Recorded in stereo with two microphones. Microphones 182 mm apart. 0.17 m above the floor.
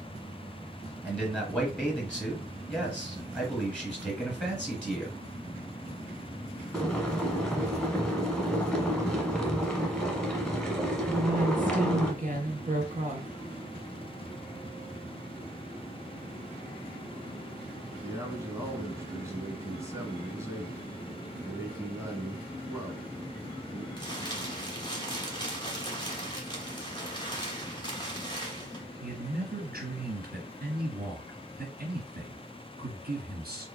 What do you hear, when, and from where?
1.0 s a man speaking: 5° left (ahead or behind), 1.6 m
6.7 s boiling: centre (ahead or behind), 1.1 m
11.1 s a woman speaking: 45° right (ahead or behind), 1.8 m
18.0 s a man speaking: 15° right (ahead or behind), 1.4 m
24.0 s crumpling: 25° left (ahead or behind), 1.3 m
29.0 s a man speaking: 60° right (ahead or behind), 2.5 m